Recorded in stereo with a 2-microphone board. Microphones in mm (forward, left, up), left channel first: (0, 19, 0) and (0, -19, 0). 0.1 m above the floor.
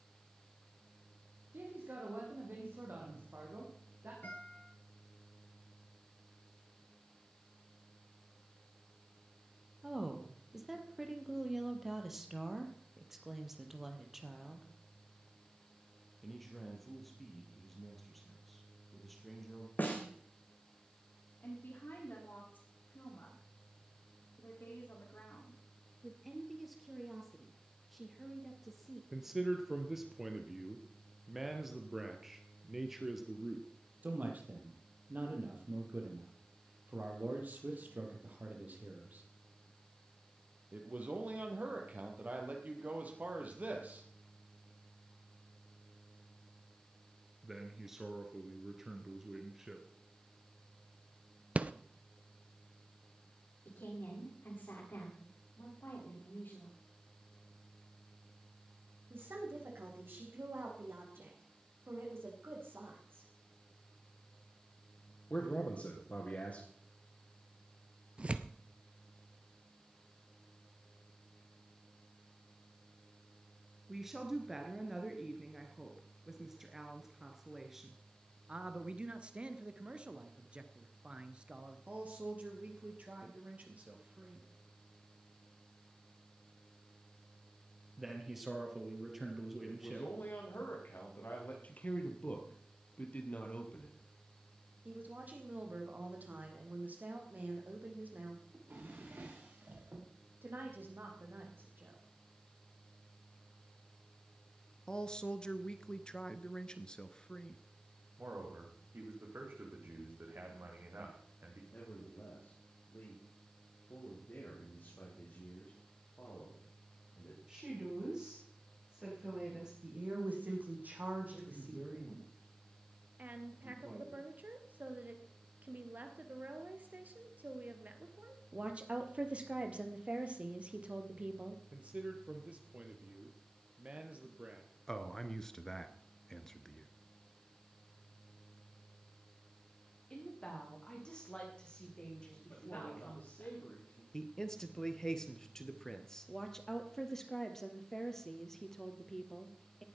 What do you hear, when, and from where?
1.5 s a man speaking: 65° right (ahead or behind), 4 m; by 4.1 s 75° right (ahead or behind), 5 m
4.2 s a guitar: 65° left (ahead or behind), 8.5 m
9.8 s a woman speaking: 10° right (ahead or behind), 2.5 m
16.2 s a man speaking: centre (ahead or behind), 2.5 m
19.8 s a snare drum: 50° left (ahead or behind), 4 m
21.4 s a woman speaking: 65° left (ahead or behind), 4 m
26.0 s a woman speaking: centre (ahead or behind), 2.5 m
29.1 s a man speaking: 10° right (ahead or behind), 1.7 m
34.0 s a man speaking: 50° right (ahead or behind), 3.5 m
40.7 s a man speaking: 45° right (ahead or behind), 3 m
47.4 s a man speaking: 10° right (ahead or behind), 1.8 m
51.5 s a rattle: 35° right (ahead or behind), 0.7 m
53.6 s a woman speaking: 65° left (ahead or behind), 9.5 m
59.1 s a woman speaking: 75° right (ahead or behind), 5.5 m
65.3 s a man speaking: 45° left (ahead or behind), 3 m
68.2 s tearing paper: 30° right (ahead or behind), 0.9 m
73.9 s a woman speaking: 10° right (ahead or behind), 1.7 m
78.5 s a man speaking: 30° right (ahead or behind), 1.3 m
81.9 s a man speaking: 40° right (ahead or behind), 2.5 m
88.0 s a man speaking: 10° right (ahead or behind), 2.5 m
89.6 s a man speaking: 70° left (ahead or behind), 6 m
91.6 s a man speaking: 40° left (ahead or behind), 2.5 m
94.8 s a woman speaking: 50° right (ahead or behind), 4 m
98.5 s a drawer: 55° right (ahead or behind), 4.5 m
100.4 s a woman speaking: 70° right (ahead or behind), 4.5 m
104.9 s a man speaking: 20° left (ahead or behind), 1.1 m
108.2 s a man speaking: 80° right, 6 m
111.7 s a man speaking: 55° left (ahead or behind), 5 m
117.5 s a woman speaking: 25° right (ahead or behind), 7 m
119.8 s a woman speaking: 50° right (ahead or behind), 4.5 m
121.3 s a man speaking: 20° right (ahead or behind), 5.5 m
123.2 s a woman speaking: 50° right (ahead or behind), 2.0 m
128.5 s a woman speaking: 35° right (ahead or behind), 2 m
131.7 s a man speaking: 35° right (ahead or behind), 2 m
134.9 s a man speaking: 15° left (ahead or behind), 1.3 m
140.1 s a woman speaking: 25° left (ahead or behind), 6 m
142.5 s a man speaking: 55° left (ahead or behind), 9.5 m
144.1 s a man speaking: 15° left (ahead or behind), 1.5 m
146.3 s a woman speaking: 15° left (ahead or behind), 2 m